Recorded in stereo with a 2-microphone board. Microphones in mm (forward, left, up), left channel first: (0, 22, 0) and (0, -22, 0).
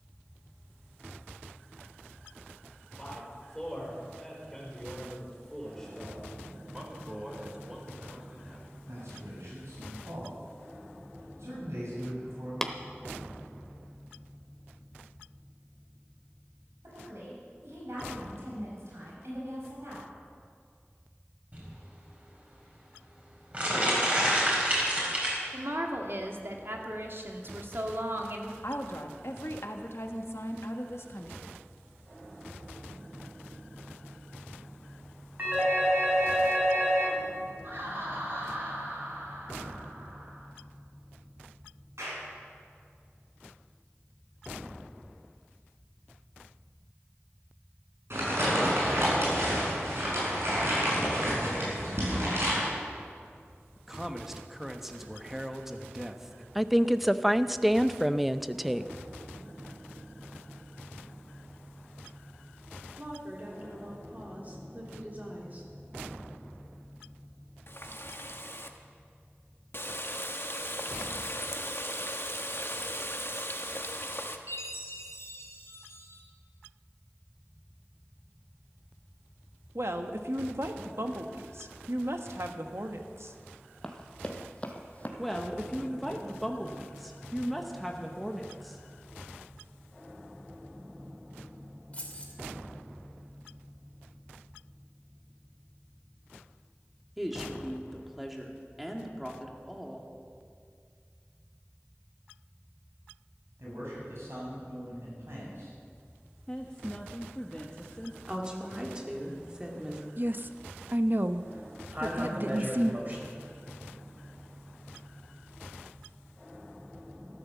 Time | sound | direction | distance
3.0 | a man speaking | 10° left (ahead or behind) | 5 m
6.7 | a man speaking | 15° right (ahead or behind) | 4 m
8.9 | a man speaking | 85° right | 7 m
12.6 | tapping | 5° left (ahead or behind) | 1.0 m
16.8 | a woman speaking | 70° right (ahead or behind) | 5 m
21.5 | crumpling | 30° right (ahead or behind) | 5 m
25.5 | a woman speaking | 55° right (ahead or behind) | 2 m
28.6 | a woman speaking | 70° left (ahead or behind) | 1.5 m
35.4 | a phone ringing | 45° right (ahead or behind) | 5 m
37.6 | laughter | 50° right (ahead or behind) | 5 m
42.0 | a clap | 85° right | 8 m
48.1 | crumpling | 60° right (ahead or behind) | 7 m
53.8 | a man speaking | 5° right (ahead or behind) | 1.2 m
56.5 | a woman speaking | centre (ahead or behind) | 0.5 m
63.0 | a woman speaking | 40° right (ahead or behind) | 3.5 m
67.7 | a running tap | 60° left (ahead or behind) | 1.1 m
74.5 | a chime | 70° left (ahead or behind) | 3 m
79.8 | a woman speaking | 70° right (ahead or behind) | 1.2 m
83.8 | running footsteps | 15° left (ahead or behind) | 1.6 m
85.2 | a woman speaking | centre (ahead or behind) | 1.0 m
91.9 | keys jangling | 25° left (ahead or behind) | 2.5 m
97.2 | a woman speaking | 5° right (ahead or behind) | 2 m
103.6 | a man speaking | 65° right (ahead or behind) | 7.5 m
106.5 | a woman speaking | 20° left (ahead or behind) | 1.1 m
108.3 | a woman speaking | 20° right (ahead or behind) | 2.5 m
110.2 | a woman speaking | 45° right (ahead or behind) | 0.8 m
111.9 | a man speaking | 40° right (ahead or behind) | 4.5 m